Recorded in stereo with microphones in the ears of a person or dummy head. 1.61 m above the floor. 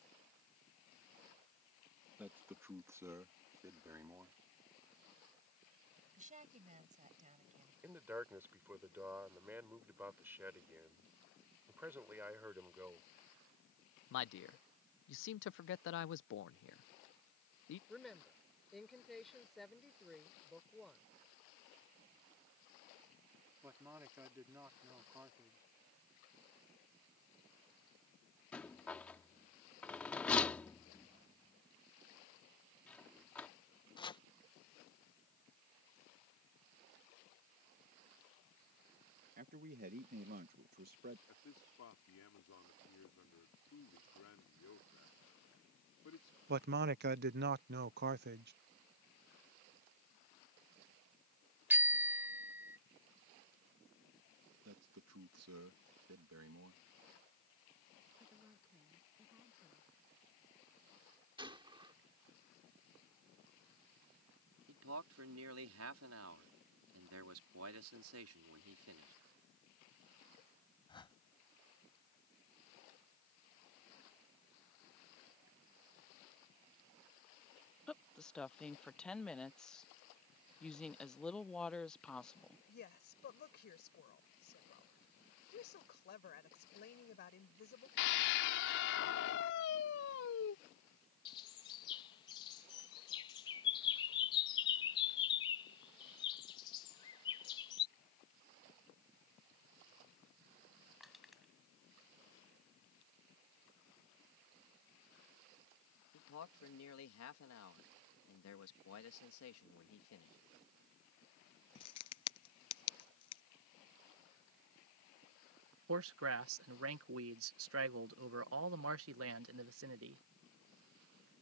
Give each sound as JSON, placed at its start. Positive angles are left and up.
{"t": 2.2, "sound": "a man speaking", "side_deg": -10}
{"t": 6.2, "sound": "a woman speaking", "side_deg": -40}
{"t": 7.8, "sound": "a man speaking", "side_deg": -15}
{"t": 14.1, "sound": "a man speaking", "side_deg": 65}
{"t": 17.9, "sound": "a woman speaking", "side_deg": 5}
{"t": 23.6, "sound": "a man speaking", "side_deg": -10}
{"t": 28.5, "sound": "a rattle", "side_deg": 10}
{"t": 34.0, "sound": "chopping", "side_deg": 20}
{"t": 39.4, "sound": "a man speaking", "side_deg": -55}
{"t": 41.3, "sound": "a man speaking", "side_deg": 80}
{"t": 46.5, "sound": "a man speaking", "side_deg": -60}
{"t": 51.7, "sound": "a bicycle bell", "side_deg": -10}
{"t": 54.6, "sound": "a man speaking", "side_deg": -80}
{"t": 58.2, "sound": "a woman speaking", "side_deg": -20}
{"t": 61.4, "sound": "a gunshot", "side_deg": -30}
{"t": 64.7, "sound": "a man speaking", "side_deg": -75}
{"t": 70.9, "sound": "a whoosh", "side_deg": 20}
{"t": 77.9, "sound": "a woman speaking", "side_deg": 10}
{"t": 82.7, "sound": "a woman speaking", "side_deg": 50}
{"t": 88.0, "sound": "a scream", "side_deg": 65}
{"t": 91.2, "sound": "a bird", "side_deg": 25}
{"t": 101.0, "sound": "crushing", "side_deg": -5}
{"t": 106.1, "sound": "a man speaking", "side_deg": 80}
{"t": 111.8, "sound": "a crack", "side_deg": 30}
{"t": 115.9, "sound": "a man speaking", "side_deg": -80}